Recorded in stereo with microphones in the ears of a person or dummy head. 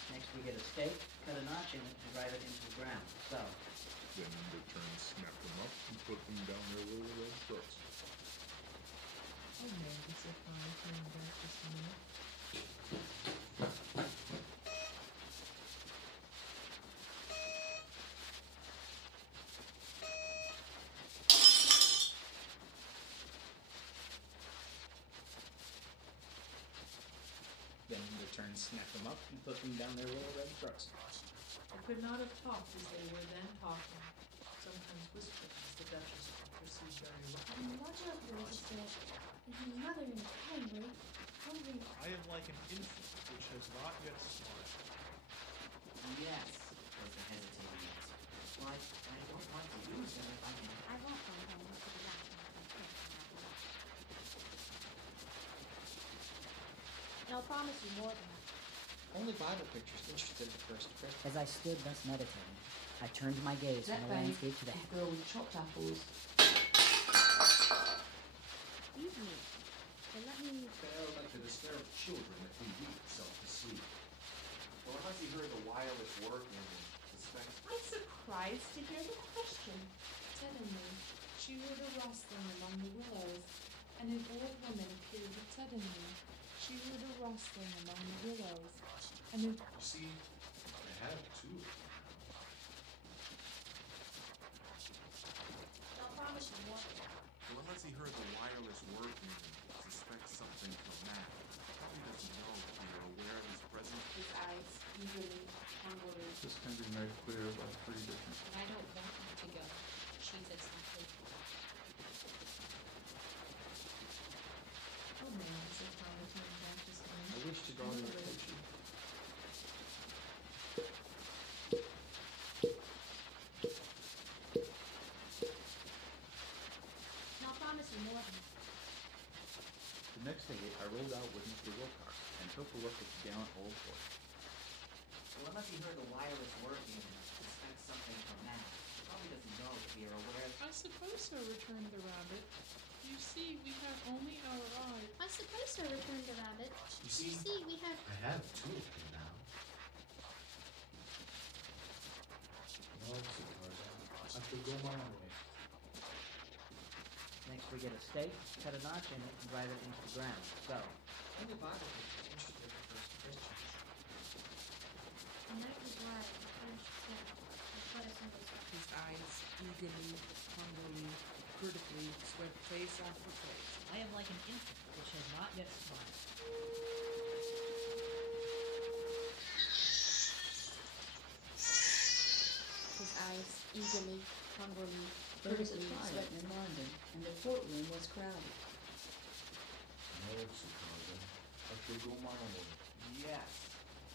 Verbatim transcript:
Next we get a stake, cut a notch in it, and drive it into the ground. So. Then in return, snap them up and put them down there where the road starts. Oh man, this is fine. Turn back just a minute. Then in return, snap them up and put them down there where the red starts. I could not have talked as they were then talking, sometimes whispering as the Duchess proceeded very well. Watch out, Lord said. If your mother is hungry, hungry. I am like an infant which has not yet smiled. Yes, was the hesitating answer. Why, I don't want to use them if I can. I won't go home to the last and I'll promise you more than that. Only Bible pictures interested the first trip. As I stood thus meditating, I turned my gaze from the landscape to the head. Girl with chopped apples. Excuse me. So let me. Fell like the despair of children that can weep itself to sleep. Or has he heard the wireless working and suspects? I'm surprised to hear the question. Suddenly, she heard a rustling among the willows, and an old woman appeared suddenly. She heard a rustling among the willows, and it... You see, I have two. I'll promise you more. Well, unless he heard the wireless working and suspects something from Matt, probably doesn't know if we are aware of his presence. His eyes eagerly on orders. This can be made clear by three different... And I don't want you to go, she said softly. Oh man, said Father turning back to Spain. I wish to God would coach you. And I'll promise you more than that. The next day, I rolled out with Mister Wilcox and took a look at the gallant old boy. Well, unless he heard the wireless working and suspects something from that, he probably doesn't know if we are aware. I suppose so, returned the rabbit. You see, we have only our eyes. I suppose so, returned the rabbit. You see, you see we have... I have two of them now. No, said Tarzan. I could go my own way. Next we get a stake, cut a notch in it, and drive it into the ground. So... Only Bible pictures interested the first Christians. The night was light, the French said, and put us in the sky. His eyes eagerly, hungrily, critically swept face after face. I am like an infant which has not yet smiled. His eyes eagerly, hungrily, critically swept in London, and the courtroom was crowded. No, Chicago. I could go my own way. Yes,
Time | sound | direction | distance
0.1 | a man speaking | centre (ahead or behind) | 2.5 m
4.2 | a man speaking | 45° right (ahead or behind) | 0.6 m
9.6 | a woman speaking | 60° left (ahead or behind) | 1.0 m
12.5 | running footsteps | 20° left (ahead or behind) | 1.9 m
14.7 | a doorbell | 50° left (ahead or behind) | 1.2 m
21.3 | breaking glass | 45° right (ahead or behind) | 1.5 m
27.9 | a man speaking | 25° left (ahead or behind) | 1.2 m
31.7 | a woman speaking | 60° left (ahead or behind) | 1.8 m
37.5 | a woman speaking | 25° right (ahead or behind) | 1.8 m
42.0 | a man speaking | 10° left (ahead or behind) | 1.3 m
45.9 | a man speaking | 55° right (ahead or behind) | 3.5 m
50.9 | a woman speaking | 50° left (ahead or behind) | 1.2 m
57.3 | a woman speaking | 20° left (ahead or behind) | 0.9 m
59.1 | a man speaking | 40° right (ahead or behind) | 1.4 m
61.2 | a man speaking | 20° right (ahead or behind) | 0.5 m
63.9 | a woman speaking | 20° right (ahead or behind) | 2 m
66.4 | breaking glass | 30° right (ahead or behind) | 1.0 m
69.0 | a woman speaking | 5° left (ahead or behind) | 0.6 m
70.8 | a man speaking | 15° left (ahead or behind) | 2.5 m
74.8 | a man speaking | 40° right (ahead or behind) | 4 m
77.7 | a woman speaking | 15° right (ahead or behind) | 1.7 m
80.3 | a woman speaking | 45° left (ahead or behind) | 2 m
85.5 | a woman speaking | 35° right (ahead or behind) | 1.3 m
89.7 | a man speaking | 30° left (ahead or behind) | 3 m
96.0 | a woman speaking | 35° right (ahead or behind) | 4 m
97.5 | a man speaking | 80° right | 1.0 m
104.2 | a woman speaking | 45° right (ahead or behind) | 3.5 m
106.4 | a man speaking | 15° left (ahead or behind) | 1.3 m
108.5 | a woman speaking | 45° right (ahead or behind) | 1.7 m
115.2 | a woman speaking | 55° left (ahead or behind) | 2 m
117.3 | a man speaking | 15° left (ahead or behind) | 1.0 m
120.8 | a pop | 5° right (ahead or behind) | 0.5 m
127.4 | a woman speaking | 55° left (ahead or behind) | 1.1 m
130.2 | a man speaking | 10° right (ahead or behind) | 0.8 m
135.4 | a man speaking | 35° left (ahead or behind) | 2.5 m
140.6 | a woman speaking | 35° right (ahead or behind) | 1.0 m
145.2 | a woman speaking | 20° left (ahead or behind) | 1.0 m
147.0 | a man speaking | 40° right (ahead or behind) | 4 m
152.9 | a man speaking | 20° left (ahead or behind) | 3.5 m
157.5 | a man speaking | 25° right (ahead or behind) | 1.0 m
161.3 | a man speaking | 65° left (ahead or behind) | 2.5 m
165.5 | a woman speaking | 80° right | 1.6 m
168.7 | a woman speaking | 55° right (ahead or behind) | 1.2 m
173.9 | a man speaking | 45° right (ahead or behind) | 0.9 m
176.4 | a flute | 30° right (ahead or behind) | 3.5 m
179.4 | a baby crying | 75° left (ahead or behind) | 2 m
183.0 | a woman speaking | 25° left (ahead or behind) | 1.0 m
185.4 | a woman speaking | 20° left (ahead or behind) | 1.4 m
190.1 | a man speaking | 35° right (ahead or behind) | 2 m
192.9 | a man speaking | 5° left (ahead or behind) | 2.5 m